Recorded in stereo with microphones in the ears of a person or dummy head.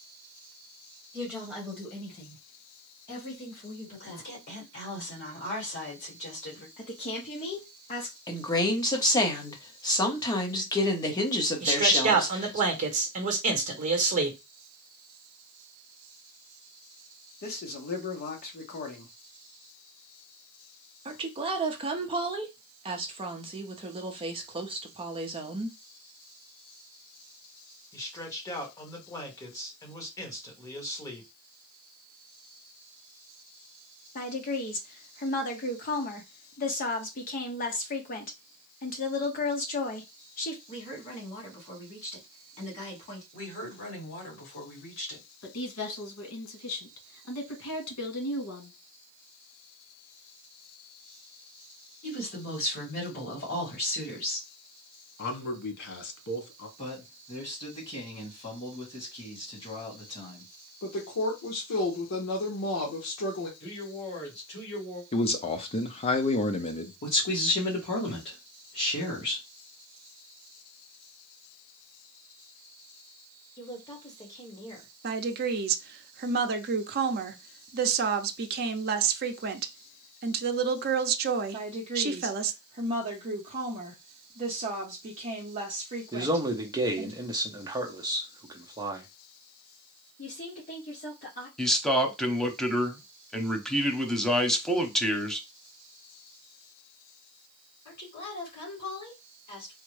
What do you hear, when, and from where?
1.1 s a woman speaking: 5° right (ahead or behind), 1.1 m; by 4.3 s 50° left (ahead or behind), 2.5 m
4.0 s a woman speaking: 60° left (ahead or behind), 2.5 m
6.8 s a woman speaking: 35° left (ahead or behind), 0.7 m
8.3 s a woman speaking: 20° left (ahead or behind), 0.8 m
11.6 s a man speaking: 35° right (ahead or behind), 0.9 m
17.4 s a man speaking: 55° left (ahead or behind), 0.9 m
21.1 s a woman speaking: 25° right (ahead or behind), 0.6 m
27.9 s a man speaking: 20° left (ahead or behind), 1.1 m
34.1 s a woman speaking: 45° left (ahead or behind), 0.8 m
40.7 s a woman speaking: 40° left (ahead or behind), 2.0 m
43.3 s a woman speaking: 65° left (ahead or behind), 2 m
45.4 s a woman speaking: 80° left, 1.3 m
52.0 s a woman speaking: 50° left (ahead or behind), 2.0 m
55.2 s a man speaking: 55° left (ahead or behind), 1.0 m
56.8 s a man speaking: 30° left (ahead or behind), 1.6 m
60.8 s a woman speaking: 75° left (ahead or behind), 0.8 m
63.6 s a man speaking: 70° left (ahead or behind), 1.8 m
65.1 s a man speaking: 30° left (ahead or behind), 0.5 m
67.0 s a man speaking: 60° left (ahead or behind), 1.1 m
73.6 s a woman speaking: 25° left (ahead or behind), 1.1 m
75.0 s a woman speaking: 45° right (ahead or behind), 0.5 m
81.5 s a woman speaking: 35° right (ahead or behind), 0.7 m
86.1 s a man speaking: 15° right (ahead or behind), 0.6 m
90.2 s a woman speaking: 45° left (ahead or behind), 1.2 m
91.6 s a man speaking: centre (ahead or behind), 0.6 m
97.8 s a woman speaking: 55° left (ahead or behind), 2 m